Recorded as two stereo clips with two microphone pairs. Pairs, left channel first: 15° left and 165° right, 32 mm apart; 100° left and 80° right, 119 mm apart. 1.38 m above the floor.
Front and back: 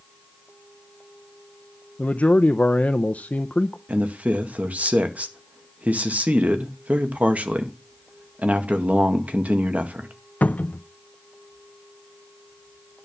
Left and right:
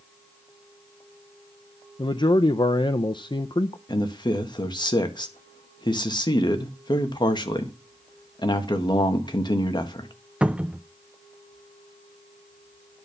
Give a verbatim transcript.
The majority of our animals seem pretty... And the fifth or sixth, he succeeded very partially, and after long continued effort.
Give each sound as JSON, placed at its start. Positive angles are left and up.
{"t": 2.0, "sound": "a man speaking", "azimuth_deg": 50, "distance_m": 0.5}
{"t": 3.9, "sound": "a man speaking", "azimuth_deg": 150, "distance_m": 1.7}
{"t": 10.4, "sound": "a cupboard door", "azimuth_deg": -10, "distance_m": 0.5}